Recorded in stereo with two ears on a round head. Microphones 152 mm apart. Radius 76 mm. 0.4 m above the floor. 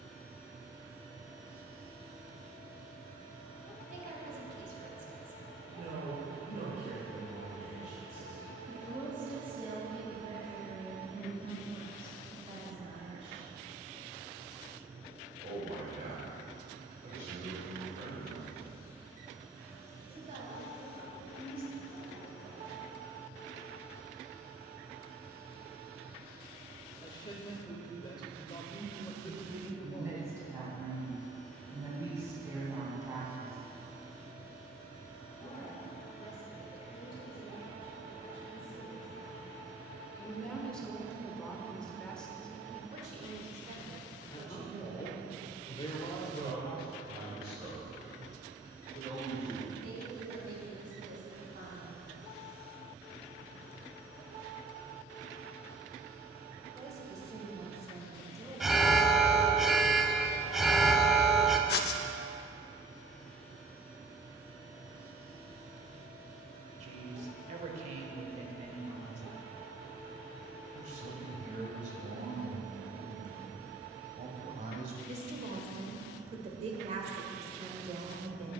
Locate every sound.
3.9 s a woman speaking: 55° right (ahead or behind), 2.5 m
5.8 s a man speaking: 45° right (ahead or behind), 1.9 m
8.7 s a woman speaking: 30° right (ahead or behind), 2.5 m
15.4 s a man speaking: 50° right (ahead or behind), 2 m
20.1 s a woman speaking: 35° right (ahead or behind), 3 m
27.0 s a man speaking: 25° left (ahead or behind), 1.1 m
29.2 s a woman speaking: 15° right (ahead or behind), 3 m
35.4 s a woman speaking: 25° left (ahead or behind), 2.5 m
40.2 s a woman speaking: 5° left (ahead or behind), 1.2 m
42.9 s a woman speaking: 40° right (ahead or behind), 1.2 m
44.3 s a man speaking: 30° left (ahead or behind), 1.3 m
46.4 s a man speaking: 35° right (ahead or behind), 2 m
49.8 s a woman speaking: 55° right (ahead or behind), 3 m
56.8 s a woman speaking: 20° right (ahead or behind), 1.6 m
58.6 s an alarm: centre (ahead or behind), 0.6 m
61.7 s writing: 60° left (ahead or behind), 0.5 m
66.8 s a man speaking: 40° right (ahead or behind), 1.3 m
70.8 s a man speaking: 45° right (ahead or behind), 1.9 m
75.1 s a woman speaking: 40° right (ahead or behind), 1.5 m